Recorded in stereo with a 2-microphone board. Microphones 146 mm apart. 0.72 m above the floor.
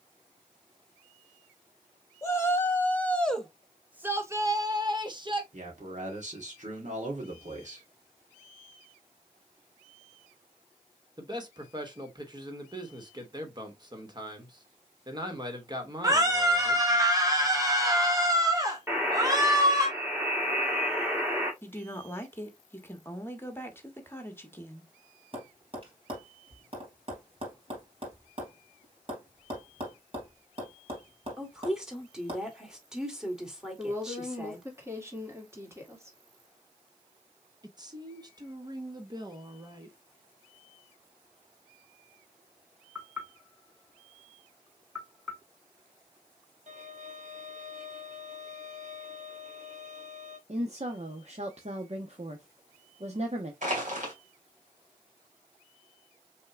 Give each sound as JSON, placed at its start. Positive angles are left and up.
{"t": 2.2, "sound": "a shout", "side_deg": 20, "distance_m": 1.2}
{"t": 5.5, "sound": "a man speaking", "side_deg": -55, "distance_m": 1.9}
{"t": 11.2, "sound": "a man speaking", "side_deg": -30, "distance_m": 1.3}
{"t": 16.0, "sound": "a scream", "side_deg": -25, "distance_m": 0.7}
{"t": 18.9, "sound": "a buzzer", "side_deg": -15, "distance_m": 2.0}
{"t": 21.6, "sound": "a woman speaking", "side_deg": 15, "distance_m": 1.2}
{"t": 25.3, "sound": "tapping", "side_deg": -40, "distance_m": 3.0}
{"t": 31.4, "sound": "a woman speaking", "side_deg": -5, "distance_m": 2.0}
{"t": 33.8, "sound": "a woman speaking", "side_deg": -20, "distance_m": 1.8}
{"t": 37.6, "sound": "a woman speaking", "side_deg": -30, "distance_m": 0.7}
{"t": 43.0, "sound": "knocking", "side_deg": -15, "distance_m": 2.5}
{"t": 46.7, "sound": "a violin", "side_deg": -55, "distance_m": 1.5}
{"t": 50.5, "sound": "a woman speaking", "side_deg": -50, "distance_m": 0.8}
{"t": 53.6, "sound": "crushing", "side_deg": -60, "distance_m": 2.5}